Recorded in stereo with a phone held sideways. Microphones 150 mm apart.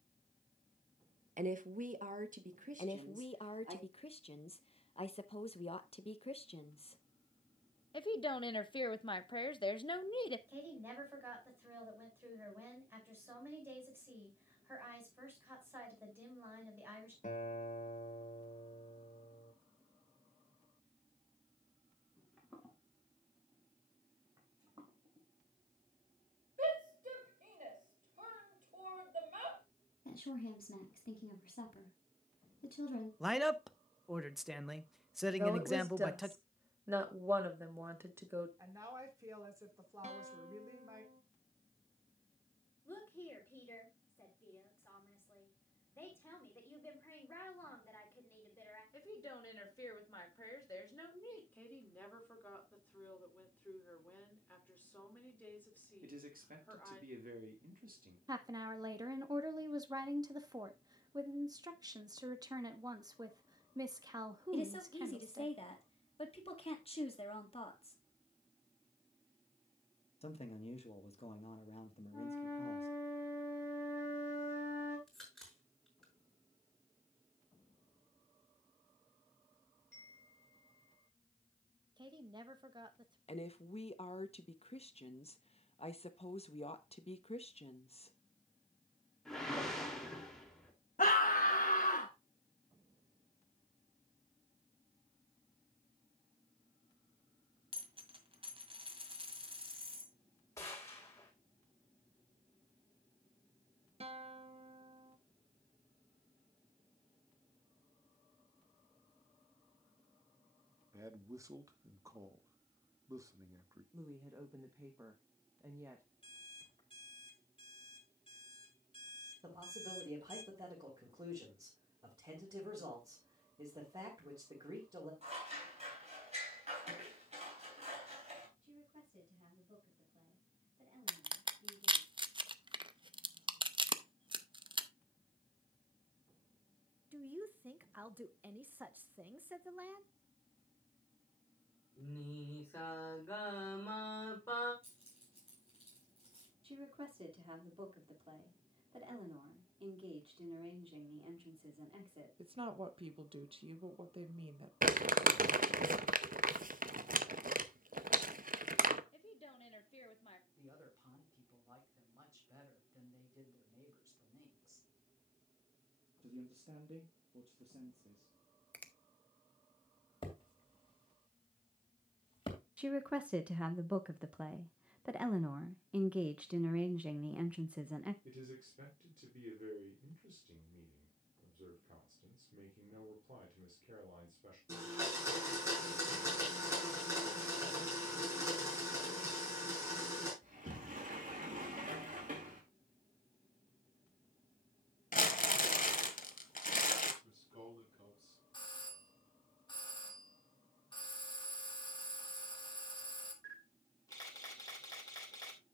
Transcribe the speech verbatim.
And if we are to be Christians, and if we are to I, be Christians, I suppose we ought to be Christians. If you don't interfere with my prayers, there's no need. Katie never forgot the thrill that went through her when, after so many days at sea, her eyes first caught sight of the dim line of the Irish... Mister Penis, turn toward the mouth! At Shoreham snacks, thinking of her supper. The children... Line up, ordered Stanley, setting no, an example by touch... Not one of them wanted to go. And now I feel as if the flowers were really my... Look here, Peter, said Felix ominously. They tell me that you've been praying right along that I couldn't eat a bitter apple. If you don't interfere with my prayers, there's no need. Katie never forgot the thrill that went through her when, after so many days of sea... It is expected to be a very interesting... Half an hour later, an orderly was riding to the fort with instructions to return at once with Miss Calhoun's It is so easy to say that. But people can't choose their own thoughts. Something unusual was going on around the Marinsky Palace. Katie never forgot the... Th- and if we are to be Christians, I suppose we ought to be Christians. Dad whistled and called, listening after... Louis had opened the paper, and yet... The possibility of hypothetical conclusions, of tentative results, is the fact which the Greek... Deli- she requested to have a book of the play, but Eleanor refused. Do you think I'll do any such thing, said the lad. She requested to have the book of the play, but Eleanor, engaged in arranging the entrances and exits... It's not what people do to you, but what they mean that... If you don't interfere with my... The other pond people like them much better than they did their neighbors, the minks. To the understanding or to the senses? She requested to have the book of the play, but Eleanor, engaged in arranging the entrances and... Ex- it is expected to be a very interesting meeting, observed Constance, making no reply to Miss Caroline's special... Raskolnikov's...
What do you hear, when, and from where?
1.4 s a woman speaking: 55° right (ahead or behind), 0.7 m
2.8 s a woman speaking: 40° left (ahead or behind), 0.7 m
7.9 s a woman speaking: 35° left (ahead or behind), 0.6 m
10.5 s a woman speaking: 15° right (ahead or behind), 6 m
17.2 s a guitar: 55° left (ahead or behind), 1.3 m
22.2 s footsteps: centre (ahead or behind), 5 m; by 25.3 s 40° right (ahead or behind), 2.5 m
26.6 s a shout: 65° right (ahead or behind), 4 m
30.1 s a woman speaking: 75° left (ahead or behind), 2 m
33.2 s a man speaking: centre (ahead or behind), 0.6 m
35.3 s a woman speaking: 15° right (ahead or behind), 1.4 m
38.6 s a woman speaking: 20° right (ahead or behind), 2 m
40.0 s a guitar: 50° right (ahead or behind), 0.8 m
42.9 s a woman speaking: 15° left (ahead or behind), 3 m
48.9 s a woman speaking: 25° left (ahead or behind), 2.5 m
51.5 s a woman speaking: 10° left (ahead or behind), 2.5 m
56.0 s a man speaking: 70° right (ahead or behind), 2.0 m
58.3 s a woman speaking: 25° right (ahead or behind), 1.2 m
64.5 s a woman speaking: 40° left (ahead or behind), 1.9 m
70.2 s a man speaking: 45° left (ahead or behind), 1.3 m
72.1 s a flute: 15° right (ahead or behind), 5 m
75.1 s a crack: 5° left (ahead or behind), 5.5 m
79.9 s a chime: 80° right, 4 m
82.0 s a woman speaking: 30° right (ahead or behind), 0.9 m
83.3 s a woman speaking: 40° left (ahead or behind), 0.9 m
89.2 s a whoosh: 5° left (ahead or behind), 2.5 m
91.0 s a scream: 65° left (ahead or behind), 0.9 m
97.7 s a dropped coin: 35° right (ahead or behind), 1.8 m
100.6 s a gunshot: 20° left (ahead or behind), 3.5 m
104.0 s a guitar: 40° right (ahead or behind), 0.7 m
110.9 s a man speaking: 20° right (ahead or behind), 1.2 m
113.9 s a woman speaking: 15° right (ahead or behind), 1.0 m
116.2 s an alarm clock: 35° left (ahead or behind), 2.5 m
119.4 s a man speaking: 35° right (ahead or behind), 3.5 m
125.2 s scissors: 45° right (ahead or behind), 4 m
128.6 s a woman speaking: 45° right (ahead or behind), 6 m
131.1 s a crack: 35° right (ahead or behind), 0.5 m
137.1 s a woman speaking: 10° right (ahead or behind), 0.6 m
142.0 s singing: 15° left (ahead or behind), 3.5 m
144.8 s keys jangling: 35° right (ahead or behind), 5 m
146.6 s a woman speaking: 40° right (ahead or behind), 2.5 m
152.4 s a woman speaking: 35° right (ahead or behind), 0.8 m
154.8 s crumpling: 65° right (ahead or behind), 0.6 m
159.1 s a woman speaking: 45° left (ahead or behind), 1.5 m
160.6 s a woman speaking: 20° right (ahead or behind), 4.5 m
166.2 s a man speaking: 40° right (ahead or behind), 1.4 m
168.7 s a finger snap: 10° left (ahead or behind), 0.7 m
170.2 s hammering: 35° left (ahead or behind), 2.5 m
172.8 s a woman speaking: 5° right (ahead or behind), 0.6 m
178.2 s a man speaking: 60° right (ahead or behind), 3 m
184.7 s a blender: 20° right (ahead or behind), 5 m
190.4 s a sliding door: 60° right (ahead or behind), 2.5 m
195.1 s crumpling: 60° left (ahead or behind), 1.2 m
197.2 s a man speaking: 35° right (ahead or behind), 7 m
198.5 s a doorbell: 30° left (ahead or behind), 1.3 m
203.4 s a camera shutter: 20° left (ahead or behind), 2.5 m